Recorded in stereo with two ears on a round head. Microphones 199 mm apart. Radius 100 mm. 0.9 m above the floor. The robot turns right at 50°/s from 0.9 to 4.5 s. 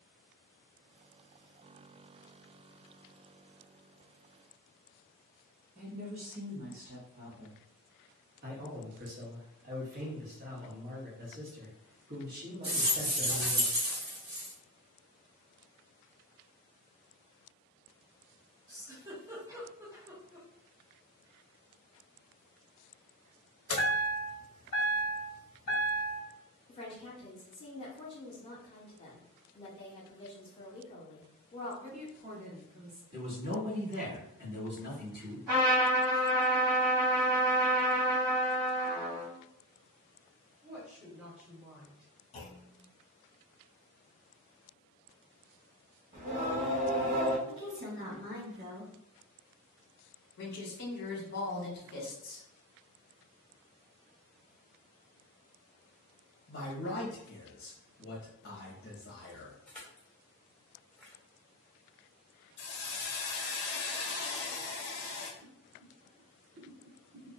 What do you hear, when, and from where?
5.8 s a woman speaking: 35° right (ahead or behind), 1.3 m
8.4 s a man speaking: 40° right (ahead or behind), 1.0 m
12.6 s a rattle: 60° right (ahead or behind), 1.2 m
18.7 s a giggle: 15° right (ahead or behind), 0.9 m
23.7 s a chime: 70° left (ahead or behind), 0.7 m
26.7 s a woman speaking: 25° left (ahead or behind), 1.0 m
31.8 s a woman speaking: 30° right (ahead or behind), 0.7 m
33.1 s a man speaking: 50° right (ahead or behind), 1.5 m
35.5 s a trumpet: 90° right, 1.2 m
40.6 s a woman speaking: 5° right (ahead or behind), 1.1 m
42.3 s a clunk: 30° left (ahead or behind), 0.7 m
46.1 s singing: 35° right (ahead or behind), 0.5 m
47.5 s a woman speaking: 50° right (ahead or behind), 1.0 m
50.4 s a woman speaking: 50° left (ahead or behind), 0.8 m
56.5 s a man speaking: 50° left (ahead or behind), 0.9 m
59.7 s crushing: 5° left (ahead or behind), 0.5 m
62.6 s a hiss: 50° left (ahead or behind), 0.5 m
65.4 s boiling: 55° right (ahead or behind), 1.5 m